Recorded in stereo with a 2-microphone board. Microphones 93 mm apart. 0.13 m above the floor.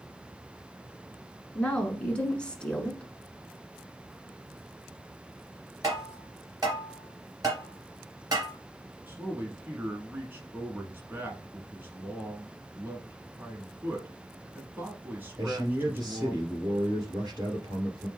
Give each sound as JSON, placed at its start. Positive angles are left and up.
{"t": 1.6, "sound": "a woman speaking", "side_deg": 10, "distance_m": 1.2}
{"t": 5.8, "sound": "tapping", "side_deg": -40, "distance_m": 2.5}
{"t": 9.1, "sound": "a man speaking", "side_deg": -20, "distance_m": 1.2}
{"t": 15.4, "sound": "a man speaking", "side_deg": -40, "distance_m": 2.5}